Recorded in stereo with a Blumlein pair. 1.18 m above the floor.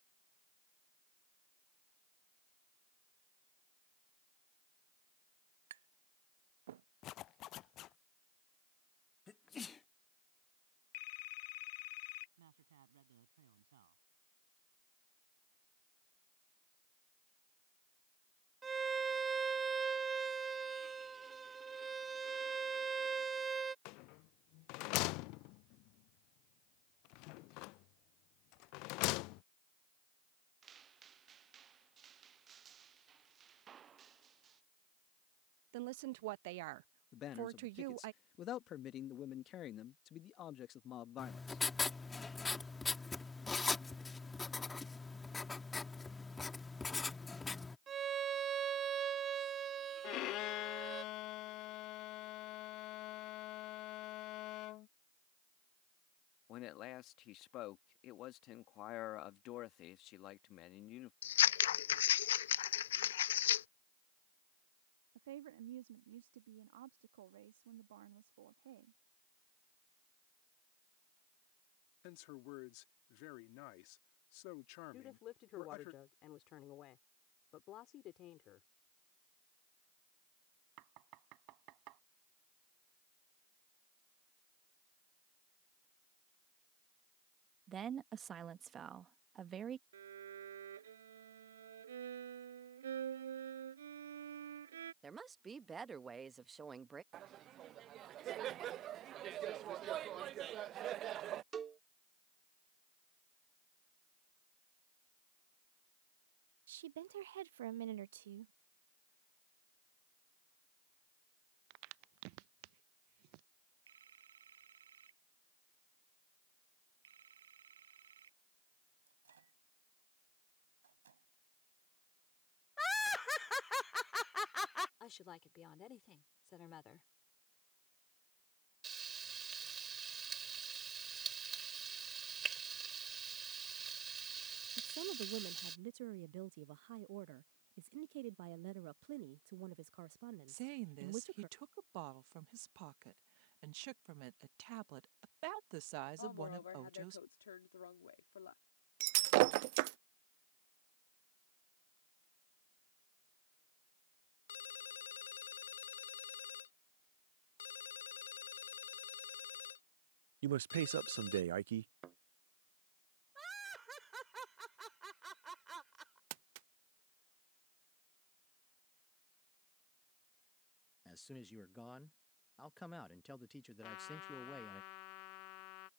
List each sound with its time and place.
5.7 s tapping: 60° right
7.0 s a zipper: 35° left
9.3 s a sneeze: 20° left
10.9 s a phone ringing: 50° left
12.4 s a man speaking: 60° right
18.6 s a violin: 15° right
23.9 s a rattle: 45° left
30.6 s footsteps: 25° right
35.7 s a woman speaking: 50° right
37.1 s a man speaking: 30° left
41.2 s writing: 10° left
47.9 s a violin: 25° right
50.0 s a violin: 40° left
56.5 s a man speaking: 35° left
61.2 s scissors: 60° left
65.2 s a woman speaking: 60° right
72.0 s a man speaking: 45° left
74.9 s a woman speaking: 35° left
80.8 s knocking: 40° right
87.7 s a woman speaking: 25° right
89.9 s a violin: 65° right
95.0 s a woman speaking: 15° right
97.1 s laughter: 30° right
101.5 s a cowbell: 20° right
106.7 s a woman speaking: 60° right
111.7 s a crack: 45° right
113.9 s a phone ringing: 65° right
119.1 s a microwave: 70° right
122.8 s laughter: 10° left
125.0 s a woman speaking: 30° left
128.8 s frying: 20° right
134.8 s a woman speaking: 50° right
140.5 s a woman speaking: 45° right
146.2 s a woman speaking: 65° left
149.0 s breaking glass: 50° right
154.5 s a ringtone: 65° left
160.4 s a man speaking: 60° right
162.0 s a thud: 25° right
163.3 s laughter: 15° right
166.3 s crumpling: 45° right
171.1 s a man speaking: 5° left
173.8 s a trumpet: 45° left